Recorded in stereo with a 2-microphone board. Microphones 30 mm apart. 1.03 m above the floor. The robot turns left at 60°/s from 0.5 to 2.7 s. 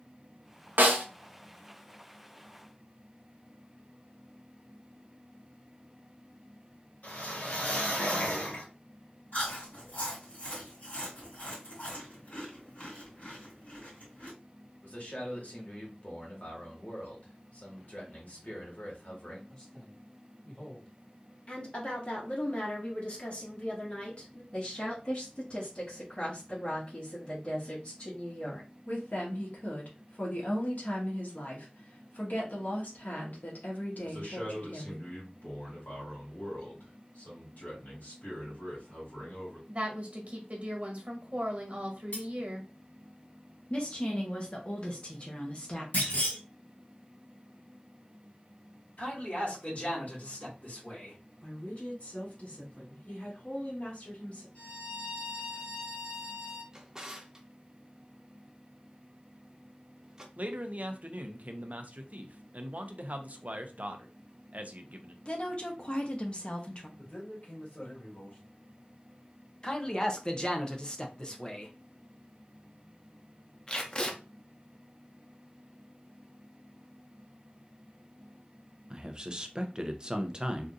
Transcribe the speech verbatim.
The shadow that seemed to be born of our own world, some threatening spirit of Earth hovering. Behold. And about that little matter we were discussing the other night. They shout their statistics across the Rockies and the deserts to New York. With them he could, for the only time in his life, forget the lost hand that every day tortured him. The shadow that seemed to be born of our own world, some threatening spirit of Earth hovering over. That was to keep the dear ones from quarreling all through the year. Miss Channing was the oldest teacher on the staff. Kindly ask the janitor to step this way. By rigid self-discipline, he had wholly mastered himself. Later in the afternoon came the master thief, and wanted to have the squire's daughter, as he had given it. Then Ojo quieted himself and tried. But then there came a sudden revulsion. Kindly ask the janitor to step this way. I have suspected it some time.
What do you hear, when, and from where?
0.8 s a snare drum: 80° right, 0.7 m
7.0 s a whoosh: 70° left (ahead or behind), 1.5 m
9.3 s chewing: 65° left (ahead or behind), 2.5 m
14.8 s a man speaking: 55° left (ahead or behind), 1.7 m
19.5 s a man speaking: 25° left (ahead or behind), 1.5 m
21.5 s a woman speaking: 40° left (ahead or behind), 1.3 m
24.5 s a woman speaking: 40° left (ahead or behind), 1.6 m
28.9 s a woman speaking: 65° left (ahead or behind), 1.4 m
34.0 s a man speaking: 70° left (ahead or behind), 2.5 m
39.7 s a woman speaking: 50° right (ahead or behind), 1.3 m
42.1 s cutlery clinking: 60° left (ahead or behind), 2 m
43.7 s a woman speaking: 35° left (ahead or behind), 0.9 m
45.9 s a clunk: 85° left, 1.1 m
49.0 s a man speaking: 65° left (ahead or behind), 2.0 m
51.4 s a woman speaking: 45° left (ahead or behind), 1.9 m
54.5 s a violin: 50° left (ahead or behind), 1.4 m
56.7 s a drawer: 20° right (ahead or behind), 0.7 m
60.4 s a man speaking: 55° right (ahead or behind), 0.5 m
65.2 s a woman speaking: 35° left (ahead or behind), 0.8 m
67.0 s a man speaking: 70° left (ahead or behind), 2 m
69.6 s a man speaking: 25° left (ahead or behind), 0.6 m
73.7 s tape being pulled: 30° left (ahead or behind), 0.7 m
78.9 s a man speaking: 30° right (ahead or behind), 0.5 m